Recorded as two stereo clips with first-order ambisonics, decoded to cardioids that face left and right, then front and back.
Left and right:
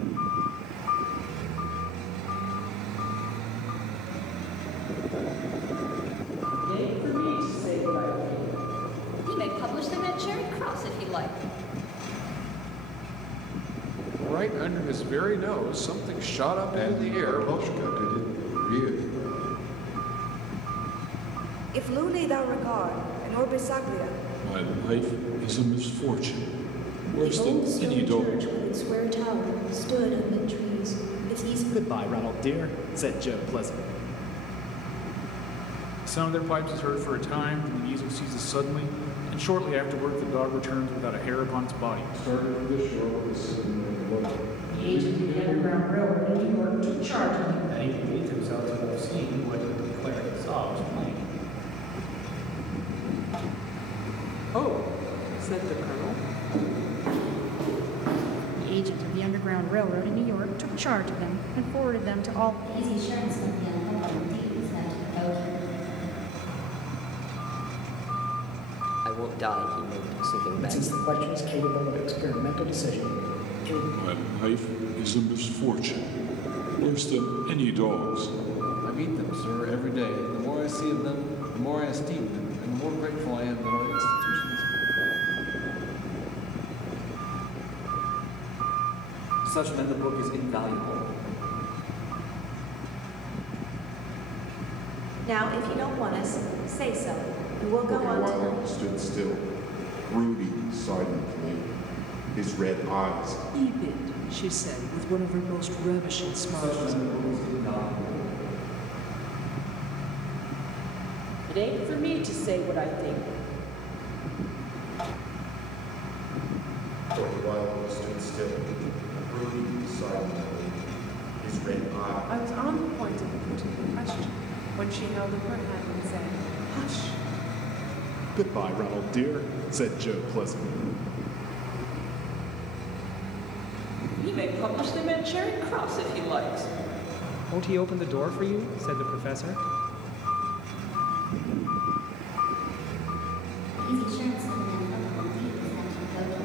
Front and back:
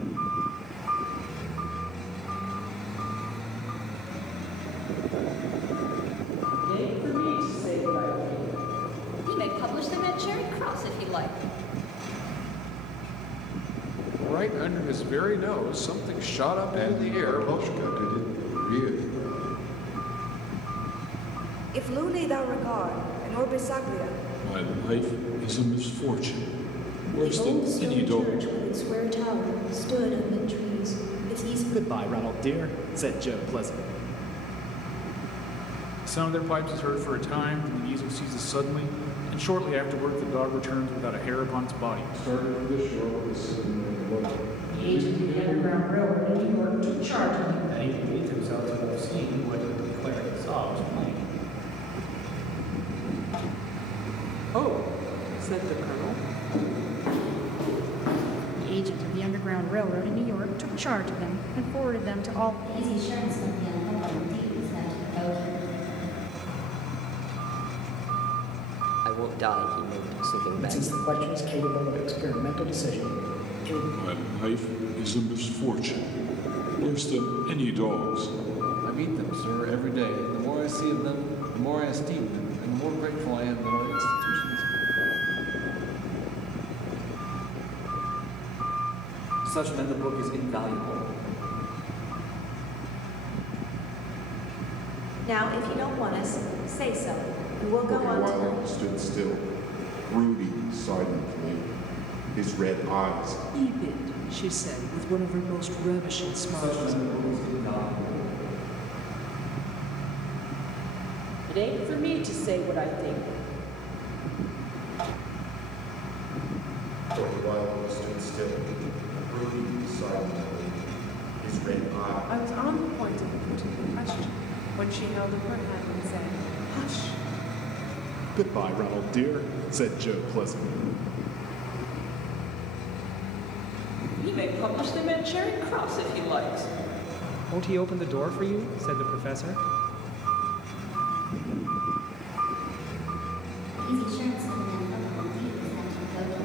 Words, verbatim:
Yay for me to say what I think. You may publish them at Charing Cross if you like. Right under his very nose, something shot up into the air. Really? If Lune thou regard, and Orbis Agria. My life is a misfortune. Worse than any dog. The old stone church with its square tower stood amid trees. It's easy. Goodbye, Ronald dear, said Joe pleasantly. The sound of their pipes is heard for a time, then the easel ceases suddenly, and shortly afterward the dog returns without a hair upon its body. Started for this shore was the agent of the Underground Railroad in New York took charge of him. And he believed himself to have seen what he declared he saw was plain. Oh, said the colonel. The agent of the Underground Railroad in New York took charge of them and forwarded them to all. His assurance of the unknown indeed was that to the boat. I won't die, he moved something back. Since the question is capable of experimental decision. My life is a misfortune, worse than any dog's. I meet them, sir, every day. The more I see of them, the more I esteem them, and the more grateful I am that our institutions. Such an the book is invaluable. Now, if you don't want us, say so, and we'll go on tonight. Stood still, brooding silently. His red eyes. Keep it, she said, with one of her most ravishing smiles. It ain't for me to say what I think. For a while he stood still, brooding silently. His red eyes. I was on the point of putting the question when she held up her hand and said, "Hush." Goodbye, Ronald dear, said Joe pleasantly. He may publish them at Charing Cross if he likes. Won't he open the door for you? Said the professor. Easy assurance of the man indeed was that to go.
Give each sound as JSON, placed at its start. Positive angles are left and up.
{"t": 6.6, "sound": "a woman speaking", "azimuth_deg": 50, "distance_m": 1.9}
{"t": 9.3, "sound": "a woman speaking", "azimuth_deg": 20, "distance_m": 1.8}
{"t": 14.2, "sound": "a man speaking", "azimuth_deg": -40, "distance_m": 0.8}
{"t": 16.7, "sound": "a man speaking", "azimuth_deg": 40, "distance_m": 1.5}
{"t": 21.7, "sound": "a woman speaking", "azimuth_deg": -100, "distance_m": 1.3}
{"t": 24.4, "sound": "a man speaking", "azimuth_deg": -60, "distance_m": 1.2}
{"t": 27.2, "sound": "a woman speaking", "azimuth_deg": -75, "distance_m": 2.0}
{"t": 31.7, "sound": "a man speaking", "azimuth_deg": 110, "distance_m": 0.7}
{"t": 36.1, "sound": "a man speaking", "azimuth_deg": 55, "distance_m": 0.8}
{"t": 42.1, "sound": "a man speaking", "azimuth_deg": 60, "distance_m": 1.5}
{"t": 44.7, "sound": "a woman speaking", "azimuth_deg": 15, "distance_m": 6.0}
{"t": 47.7, "sound": "a man speaking", "azimuth_deg": -130, "distance_m": 3.0}
{"t": 54.5, "sound": "a woman speaking", "azimuth_deg": 145, "distance_m": 0.8}
{"t": 56.5, "sound": "footsteps", "azimuth_deg": -45, "distance_m": 3.0}
{"t": 58.6, "sound": "a woman speaking", "azimuth_deg": -105, "distance_m": 0.7}
{"t": 62.6, "sound": "a woman speaking", "azimuth_deg": 65, "distance_m": 5.0}
{"t": 69.0, "sound": "a man speaking", "azimuth_deg": 175, "distance_m": 0.9}
{"t": 70.6, "sound": "a man speaking", "azimuth_deg": 50, "distance_m": 2.0}
{"t": 74.0, "sound": "a man speaking", "azimuth_deg": -90, "distance_m": 1.1}
{"t": 78.8, "sound": "a man speaking", "azimuth_deg": 150, "distance_m": 1.0}
{"t": 83.6, "sound": "a flute", "azimuth_deg": -80, "distance_m": 3.5}
{"t": 89.5, "sound": "a man speaking", "azimuth_deg": 75, "distance_m": 1.5}
{"t": 95.3, "sound": "a woman speaking", "azimuth_deg": -40, "distance_m": 2.0}
{"t": 97.9, "sound": "a man speaking", "azimuth_deg": -155, "distance_m": 0.9}
{"t": 103.5, "sound": "a woman speaking", "azimuth_deg": -115, "distance_m": 1.0}
{"t": 106.5, "sound": "a man speaking", "azimuth_deg": -5, "distance_m": 4.0}
{"t": 111.5, "sound": "a woman speaking", "azimuth_deg": -125, "distance_m": 2.0}
{"t": 117.2, "sound": "a man speaking", "azimuth_deg": -140, "distance_m": 3.0}
{"t": 122.3, "sound": "a woman speaking", "azimuth_deg": -25, "distance_m": 1.5}
{"t": 128.4, "sound": "a man speaking", "azimuth_deg": -155, "distance_m": 0.8}
{"t": 134.2, "sound": "a woman speaking", "azimuth_deg": -30, "distance_m": 2.0}
{"t": 137.5, "sound": "a man speaking", "azimuth_deg": 100, "distance_m": 0.5}
{"t": 143.8, "sound": "a woman speaking", "azimuth_deg": 45, "distance_m": 4.0}